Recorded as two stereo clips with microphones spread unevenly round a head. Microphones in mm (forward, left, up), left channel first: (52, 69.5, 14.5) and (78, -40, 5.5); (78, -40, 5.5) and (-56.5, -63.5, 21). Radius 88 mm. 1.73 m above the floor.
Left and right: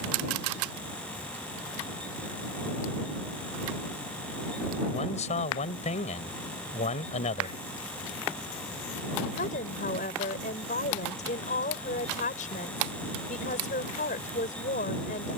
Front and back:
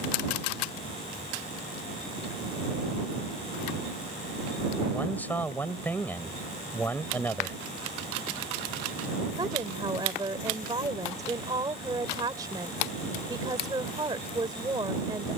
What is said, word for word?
One saw one thing and one another. Helen, however, and violent in all her attachments, because her heart was warm and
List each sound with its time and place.
4.9 s a man speaking: 90° left
9.3 s a woman speaking: 120° left